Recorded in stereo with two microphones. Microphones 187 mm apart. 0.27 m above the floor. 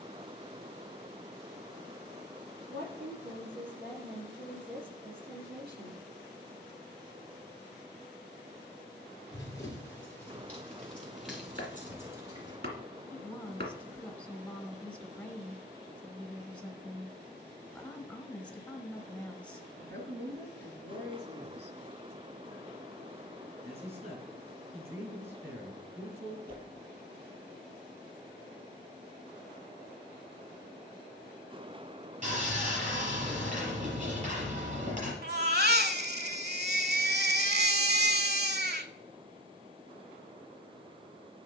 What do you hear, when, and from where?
2.7 s a woman speaking: 55° right (ahead or behind), 5 m
9.3 s running footsteps: 15° left (ahead or behind), 2.5 m; by 12.6 s 25° right (ahead or behind), 1.3 m
11.6 s chopping: 70° right (ahead or behind), 1.9 m
13.1 s a woman speaking: 5° left (ahead or behind), 1.3 m
19.8 s a woman speaking: 65° right (ahead or behind), 3.5 m
23.6 s a man speaking: 35° right (ahead or behind), 4.5 m
26.5 s a whoosh: 25° right (ahead or behind), 3 m
32.2 s sawing: 40° right (ahead or behind), 5 m
35.2 s a baby crying: 60° right (ahead or behind), 0.7 m